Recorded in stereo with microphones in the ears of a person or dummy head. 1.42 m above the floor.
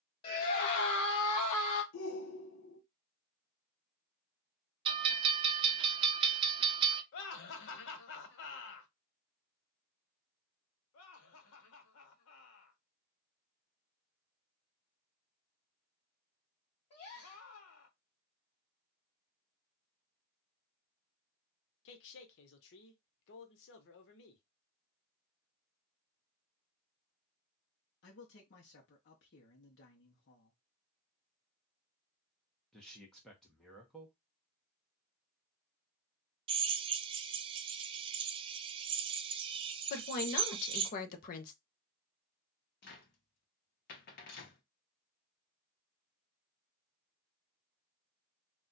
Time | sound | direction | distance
0.2 | a scream | 35° left (ahead or behind) | 0.7 m
1.9 | a shout | 65° left (ahead or behind) | 0.9 m
4.8 | a bell | 25° right (ahead or behind) | 0.5 m
7.1 | laughter | 70° left (ahead or behind) | 1.2 m
10.9 | laughter | 70° left (ahead or behind) | 1.0 m
16.9 | a gasp | 35° left (ahead or behind) | 1.3 m
21.9 | a man speaking | 65° left (ahead or behind) | 0.9 m
28.0 | a man speaking | 55° left (ahead or behind) | 0.7 m
32.7 | a man speaking | 5° left (ahead or behind) | 0.8 m
36.5 | a drill | 30° right (ahead or behind) | 0.5 m
39.9 | a woman speaking | 50° left (ahead or behind) | 0.8 m
42.8 | a cupboard door | 55° left (ahead or behind) | 0.9 m